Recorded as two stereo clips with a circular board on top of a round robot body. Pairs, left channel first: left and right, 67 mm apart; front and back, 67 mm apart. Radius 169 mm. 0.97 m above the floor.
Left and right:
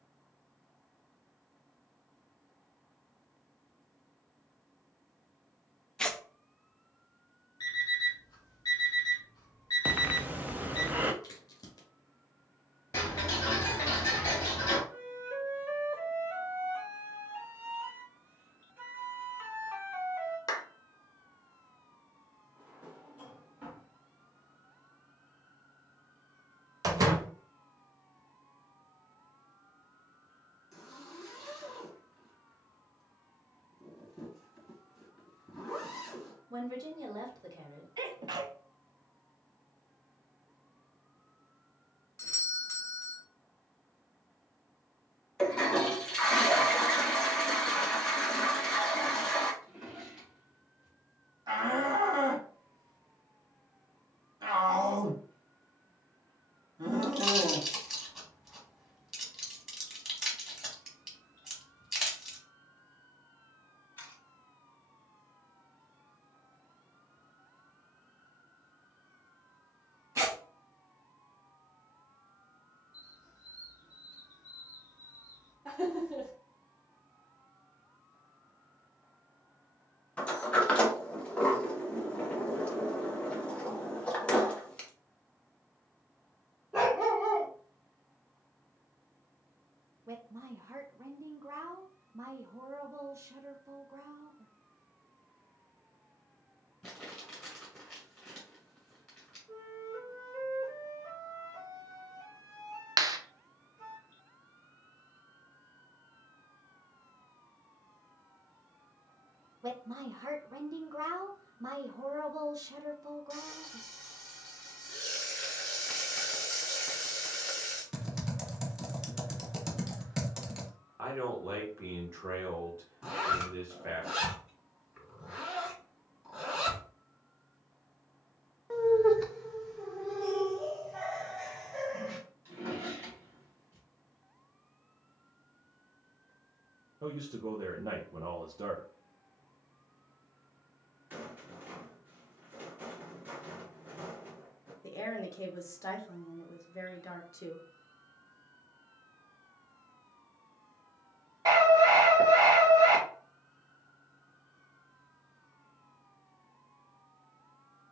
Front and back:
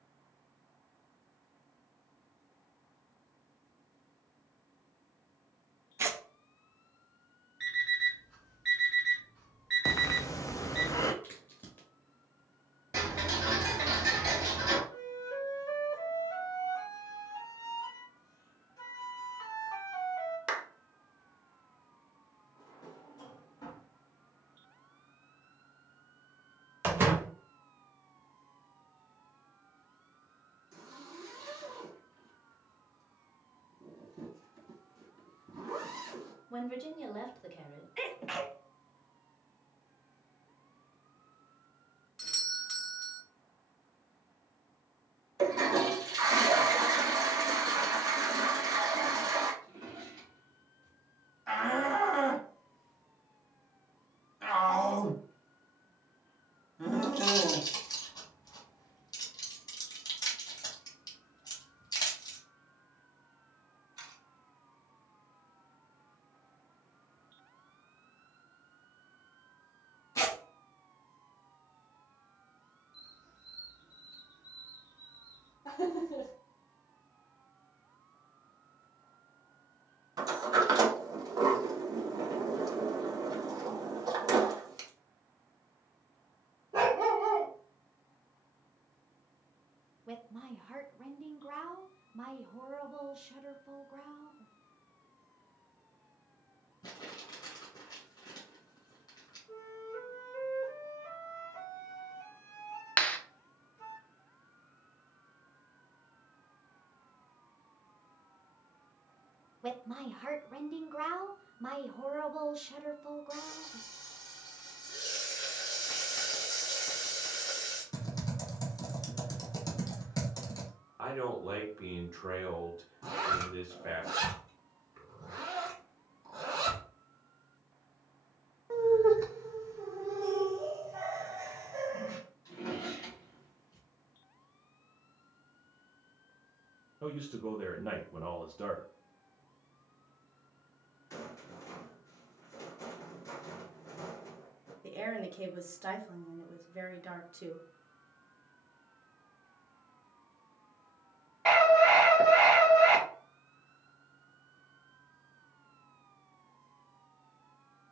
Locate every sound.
6.0 s tearing paper: 165° left, 0.7 m
7.6 s an alarm clock: 90° left, 0.7 m
9.8 s breathing: 25° right, 0.6 m
11.2 s a crack: 60° left, 0.6 m
12.9 s ticking: 140° left, 1.8 m
14.9 s a flute: 25° right, 0.5 m
20.5 s a clap: 110° left, 0.9 m
22.6 s a drawer: 20° right, 1.2 m
26.8 s a door slam: 125° right, 0.7 m
30.7 s a zipper: 175° right, 2 m
36.5 s a woman speaking: 80° right, 1.7 m
38.0 s a sneeze: 95° right, 0.6 m
42.2 s a doorbell: 85° left, 1.0 m
45.4 s a toilet flushing: 170° left, 1.1 m
49.6 s a drawer: 170° right, 1.0 m
51.5 s a shout: 80° right, 1.6 m
57.0 s a pop: 5° right, 1.5 m
64.0 s a camera shutter: 155° left, 1.7 m
70.2 s tearing paper: 40° right, 0.5 m
72.9 s a squeak: 15° right, 0.7 m
75.7 s laughter: 15° right, 0.7 m
80.2 s a sliding door: 165° left, 1.0 m
86.7 s a dog barking: 170° right, 0.7 m
90.1 s a woman speaking: 100° right, 0.7 m
96.8 s crumpling: 5° left, 1.0 m
99.5 s a flute: 60° right, 1.2 m
103.0 s a clap: 70° right, 0.6 m
109.6 s a woman speaking: 100° right, 0.7 m
113.3 s frying: 10° left, 0.7 m
117.9 s typing on a keyboard: 5° right, 1.0 m
121.0 s a man speaking: 140° right, 1.1 m
123.0 s a zipper: 170° right, 1.8 m
128.7 s laughter: straight behind, 0.7 m
132.4 s a drawer: 35° right, 1.1 m
137.0 s a man speaking: 110° right, 0.6 m
141.1 s a rattle: 30° right, 1.4 m
144.8 s a woman speaking: 130° left, 1.1 m
151.4 s a scream: 80° right, 1.3 m